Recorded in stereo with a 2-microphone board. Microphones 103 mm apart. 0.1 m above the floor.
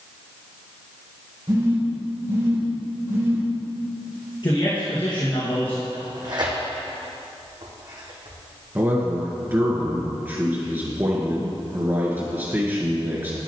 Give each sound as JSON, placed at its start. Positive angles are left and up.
{"t": 1.5, "sound": "a phone buzzing", "side_deg": -30, "distance_m": 3.5}
{"t": 4.4, "sound": "a man speaking", "side_deg": 50, "distance_m": 2.5}
{"t": 5.9, "sound": "tearing paper", "side_deg": -45, "distance_m": 2.0}
{"t": 8.8, "sound": "a man speaking", "side_deg": -20, "distance_m": 1.6}